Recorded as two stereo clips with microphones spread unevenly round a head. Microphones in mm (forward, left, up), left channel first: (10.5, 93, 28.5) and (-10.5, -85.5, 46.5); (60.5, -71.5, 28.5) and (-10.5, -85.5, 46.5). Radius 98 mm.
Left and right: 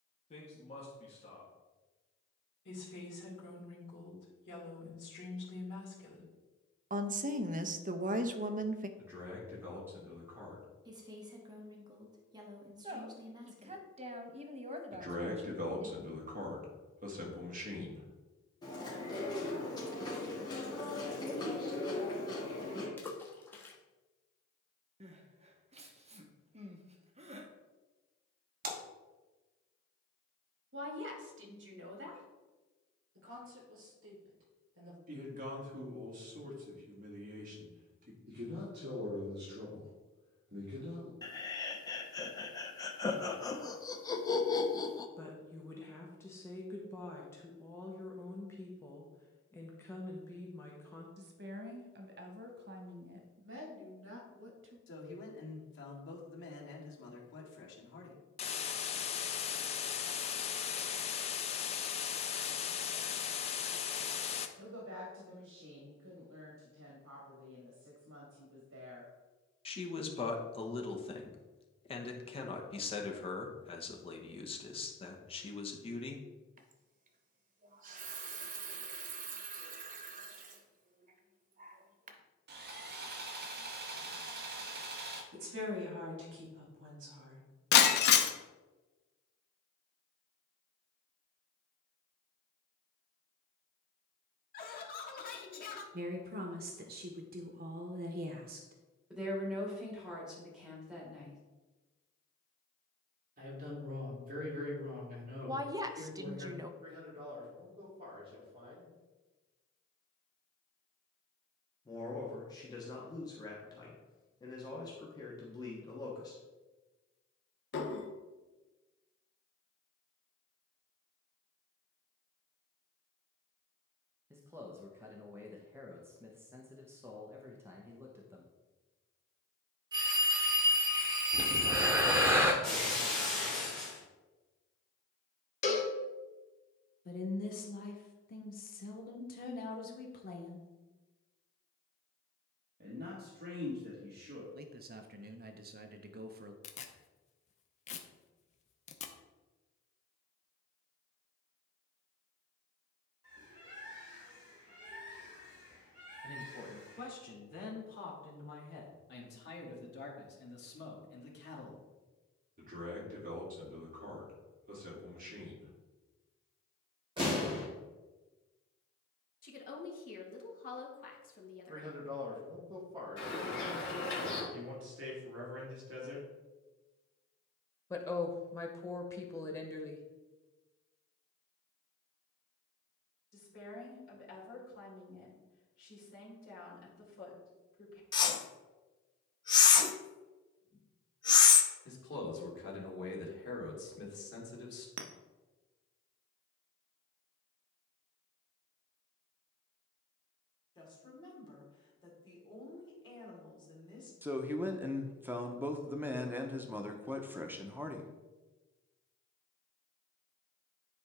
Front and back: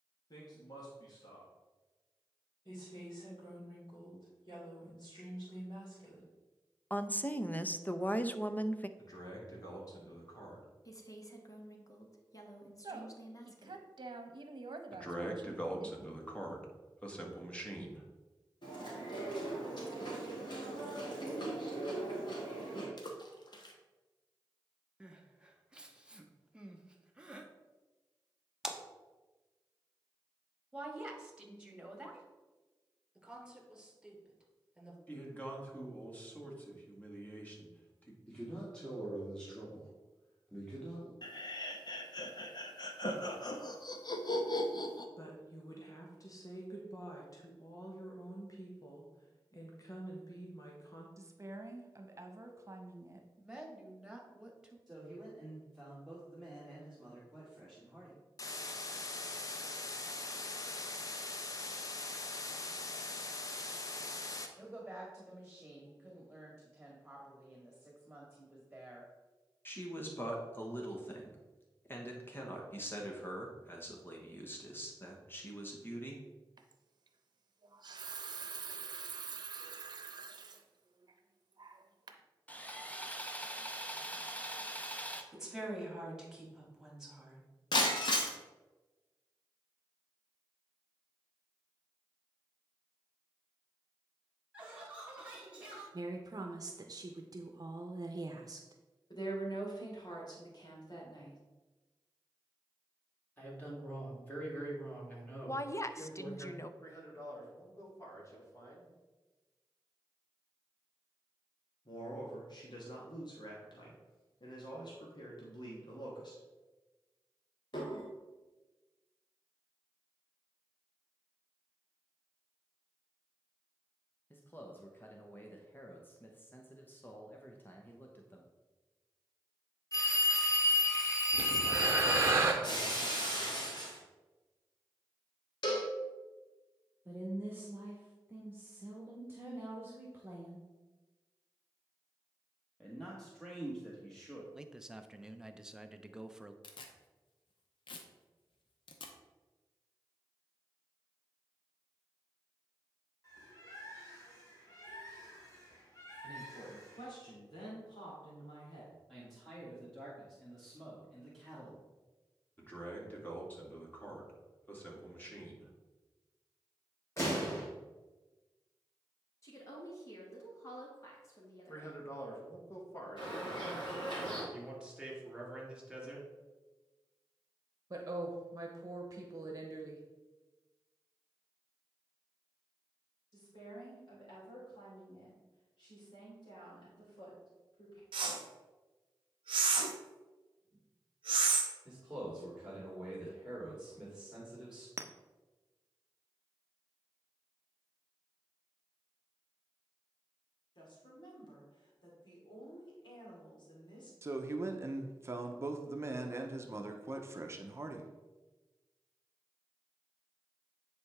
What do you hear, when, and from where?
0.3 s a man speaking: 30° left, 1.6 m
2.6 s a woman speaking: 55° left, 3 m
6.9 s a woman speaking: 50° right, 0.7 m
9.0 s a man speaking: 15° right, 2.5 m
10.8 s a woman speaking: 25° right, 1.2 m
12.8 s a woman speaking: 155° right, 0.8 m
14.9 s a man speaking: 55° right, 1.7 m
18.6 s chewing: 15° left, 2.5 m
23.0 s a splash: 5° left, 1.2 m
25.0 s crying: 80° right, 1.0 m
28.6 s a splash: 75° right, 1.2 m
30.7 s a woman speaking: 85° right, 2 m
33.1 s a woman speaking: 85° right, 3.5 m
35.1 s a man speaking: 50° right, 2 m
38.3 s a man speaking: 65° right, 2 m
41.2 s laughter: 15° left, 1.0 m
45.2 s a woman speaking: 10° left, 1.1 m
51.2 s a woman speaking: 115° right, 1.2 m
53.4 s a woman speaking: 85° right, 2 m
54.9 s a man speaking: 100° left, 2 m
58.4 s a hiss: 35° left, 0.6 m
64.6 s a woman speaking: 90° right, 1.7 m
69.7 s a man speaking: 45° left, 1.2 m
76.6 s a running tap: 145° right, 0.7 m
82.5 s sawing: 60° right, 0.9 m
85.3 s a woman speaking: 80° right, 2.5 m
87.7 s breaking glass: 50° left, 0.7 m
94.5 s laughter: 110° left, 1.4 m
95.9 s a woman speaking: 130° right, 0.7 m
99.1 s a woman speaking: 10° right, 3 m
103.4 s a man speaking: 55° right, 3 m
105.5 s a woman speaking: 25° right, 0.7 m
106.8 s a man speaking: 35° right, 3 m
111.8 s a man speaking: 15° left, 1.3 m
117.7 s dishes clattering: 55° left, 1.1 m
124.3 s a man speaking: 20° right, 0.9 m
129.9 s a phone ringing: 30° right, 1.3 m
131.3 s breathing: 165° right, 0.7 m
132.6 s breaking glass: 5° right, 2 m
135.6 s a cowbell: 30° left, 1.1 m
137.1 s a woman speaking: 115° left, 1.3 m
142.8 s a man speaking: 65° right, 1.5 m
144.5 s a man speaking: 75° right, 0.6 m
146.6 s tearing paper: 30° left, 0.6 m
153.2 s a bird: 25° right, 3.5 m
156.2 s a man speaking: 40° left, 2.5 m
159.1 s a man speaking: 90° left, 2 m
162.6 s a man speaking: 50° right, 2.5 m
167.2 s an explosion: 35° right, 3.5 m
169.4 s a woman speaking: 50° left, 1.7 m
171.7 s a man speaking: 30° right, 1.5 m
173.2 s a bird: 55° left, 4 m
174.5 s a man speaking: 85° right, 3 m
177.9 s a woman speaking: 145° left, 1.1 m
183.3 s a woman speaking: 45° left, 3 m
188.1 s a whoosh: 150° left, 0.5 m
191.8 s a man speaking: 105° left, 2 m
195.0 s a clink: 110° right, 0.6 m
200.8 s a woman speaking: 15° left, 2.5 m
204.2 s a man speaking: 170° right, 0.8 m